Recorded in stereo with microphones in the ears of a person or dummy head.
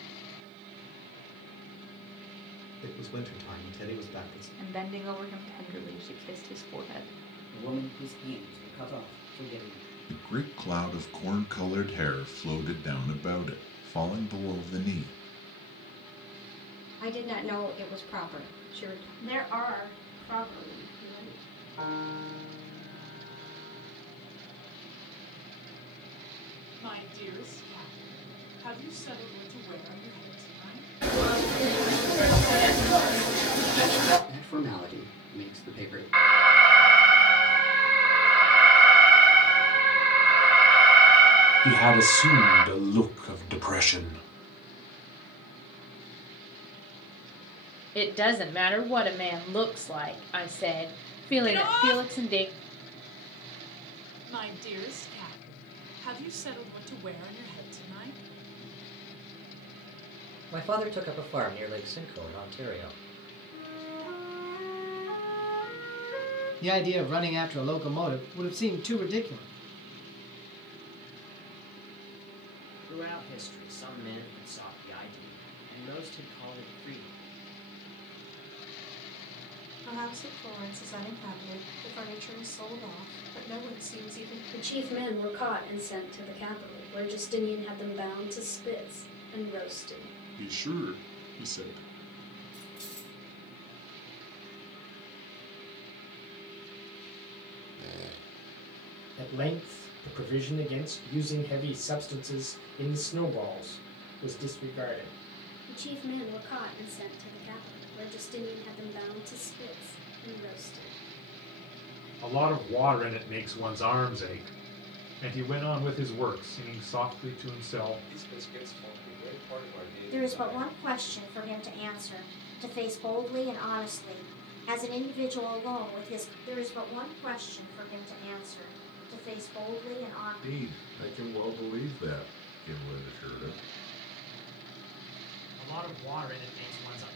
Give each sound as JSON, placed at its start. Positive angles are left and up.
{"t": 2.8, "sound": "a man speaking", "side_deg": 50, "distance_m": 0.9}
{"t": 4.6, "sound": "a woman speaking", "side_deg": -10, "distance_m": 0.5}
{"t": 7.5, "sound": "a man speaking", "side_deg": 25, "distance_m": 1.7}
{"t": 10.1, "sound": "a man speaking", "side_deg": 25, "distance_m": 0.7}
{"t": 17.0, "sound": "a woman speaking", "side_deg": 20, "distance_m": 2.0}
{"t": 19.2, "sound": "a woman speaking", "side_deg": 50, "distance_m": 3.0}
{"t": 21.8, "sound": "a piano", "side_deg": 60, "distance_m": 2.0}
{"t": 26.8, "sound": "a woman speaking", "side_deg": 50, "distance_m": 2.5}
{"t": 31.0, "sound": "frying", "side_deg": 15, "distance_m": 2.5}
{"t": 34.3, "sound": "a man speaking", "side_deg": 25, "distance_m": 2.5}
{"t": 36.1, "sound": "an alarm", "side_deg": 0, "distance_m": 1.2}
{"t": 41.6, "sound": "a man speaking", "side_deg": 65, "distance_m": 1.1}
{"t": 48.0, "sound": "a woman speaking", "side_deg": 5, "distance_m": 0.5}
{"t": 51.4, "sound": "a shout", "side_deg": 45, "distance_m": 1.1}
{"t": 54.3, "sound": "a woman speaking", "side_deg": -70, "distance_m": 0.6}
{"t": 60.5, "sound": "a man speaking", "side_deg": -20, "distance_m": 0.7}
{"t": 63.5, "sound": "a flute", "side_deg": 50, "distance_m": 3.0}
{"t": 66.6, "sound": "a man speaking", "side_deg": 25, "distance_m": 0.8}
{"t": 72.9, "sound": "a man speaking", "side_deg": 45, "distance_m": 1.2}
{"t": 79.8, "sound": "a woman speaking", "side_deg": 20, "distance_m": 3.0}
{"t": 84.5, "sound": "a woman speaking", "side_deg": 40, "distance_m": 2.5}
{"t": 90.4, "sound": "a man speaking", "side_deg": -20, "distance_m": 0.7}
{"t": 92.5, "sound": "keys jangling", "side_deg": 15, "distance_m": 2.5}
{"t": 97.8, "sound": "a squeak", "side_deg": -45, "distance_m": 0.5}
{"t": 99.2, "sound": "a man speaking", "side_deg": 60, "distance_m": 1.7}
{"t": 105.7, "sound": "a woman speaking", "side_deg": 55, "distance_m": 1.7}
{"t": 112.2, "sound": "a man speaking", "side_deg": 50, "distance_m": 1.6}
{"t": 118.1, "sound": "a man speaking", "side_deg": 45, "distance_m": 2.5}
{"t": 120.1, "sound": "a woman speaking", "side_deg": 45, "distance_m": 1.5}
{"t": 126.5, "sound": "a woman speaking", "side_deg": 70, "distance_m": 1.6}
{"t": 130.4, "sound": "a man speaking", "side_deg": 75, "distance_m": 1.4}
{"t": 135.6, "sound": "a man speaking", "side_deg": 60, "distance_m": 1.8}